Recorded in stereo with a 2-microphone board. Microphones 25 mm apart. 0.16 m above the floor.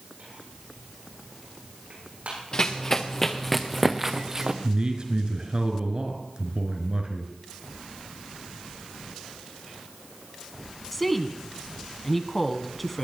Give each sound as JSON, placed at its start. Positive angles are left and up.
{"t": 0.2, "sound": "tearing paper", "side_deg": -75, "distance_m": 9.0}
{"t": 2.5, "sound": "running footsteps", "side_deg": 35, "distance_m": 1.3}
{"t": 4.6, "sound": "a man speaking", "side_deg": -45, "distance_m": 1.9}
{"t": 10.9, "sound": "a woman speaking", "side_deg": 5, "distance_m": 1.1}